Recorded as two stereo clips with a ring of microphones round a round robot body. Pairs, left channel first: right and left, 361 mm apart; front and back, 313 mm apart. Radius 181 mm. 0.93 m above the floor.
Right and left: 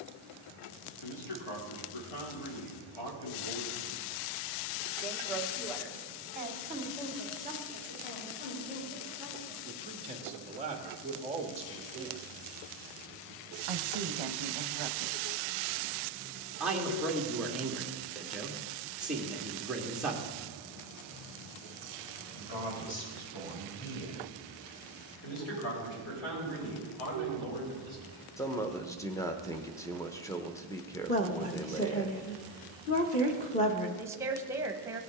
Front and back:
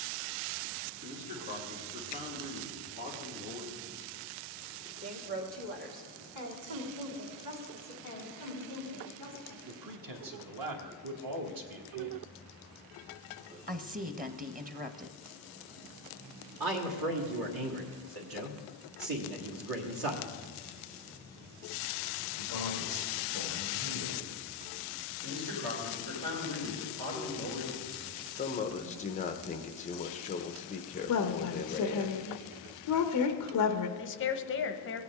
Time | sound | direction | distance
1.0 | a man speaking | 110° right | 2.5 m
5.0 | a woman speaking | 175° right | 1.8 m
6.3 | a woman speaking | 160° left | 2.5 m
8.0 | a woman speaking | 75° right | 5 m
9.7 | a man speaking | 165° left | 1.4 m
13.7 | a woman speaking | 115° left | 0.8 m
16.6 | a man speaking | straight behind | 1.8 m
22.4 | a man speaking | 55° right | 3.5 m
25.2 | a man speaking | 140° right | 5.5 m
28.4 | a man speaking | 20° right | 0.7 m
31.1 | a woman speaking | 20° right | 0.8 m
34.0 | a woman speaking | 10° left | 0.9 m